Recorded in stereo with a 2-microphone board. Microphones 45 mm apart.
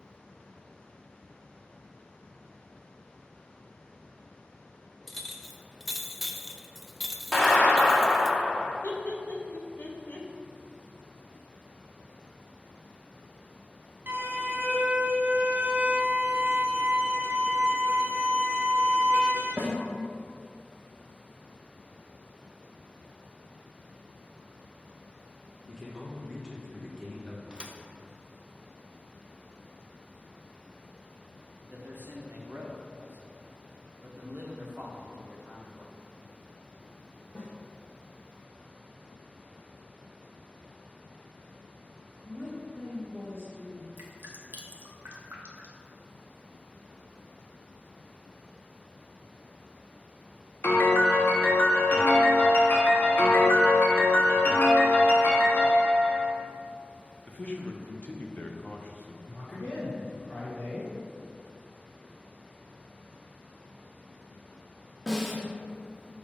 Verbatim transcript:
You can only reach it through the gate of that the sin may grow, but the limbs are falling from your time. What then was you? Continued there cautiously. Knock again, cried they.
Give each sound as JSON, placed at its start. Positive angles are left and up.
{"t": 5.1, "sound": "a clink", "side_deg": 5, "distance_m": 0.5}
{"t": 7.3, "sound": "a clap", "side_deg": 15, "distance_m": 2.5}
{"t": 8.8, "sound": "laughter", "side_deg": 45, "distance_m": 1.1}
{"t": 14.1, "sound": "a violin", "side_deg": -55, "distance_m": 0.7}
{"t": 19.6, "sound": "a snare drum", "side_deg": -50, "distance_m": 1.1}
{"t": 25.7, "sound": "a man speaking", "side_deg": 10, "distance_m": 1.6}
{"t": 27.5, "sound": "a thud", "side_deg": -20, "distance_m": 0.7}
{"t": 31.7, "sound": "a man speaking", "side_deg": -55, "distance_m": 1.1}
{"t": 37.4, "sound": "a snare drum", "side_deg": 30, "distance_m": 1.3}
{"t": 42.2, "sound": "a woman speaking", "side_deg": 55, "distance_m": 1.1}
{"t": 44.0, "sound": "dripping", "side_deg": -50, "distance_m": 0.9}
{"t": 50.6, "sound": "a piano", "side_deg": 50, "distance_m": 0.9}
{"t": 57.3, "sound": "a man speaking", "side_deg": 35, "distance_m": 0.7}
{"t": 59.3, "sound": "a man speaking", "side_deg": 30, "distance_m": 2.0}
{"t": 65.1, "sound": "a snare drum", "side_deg": 0, "distance_m": 1.5}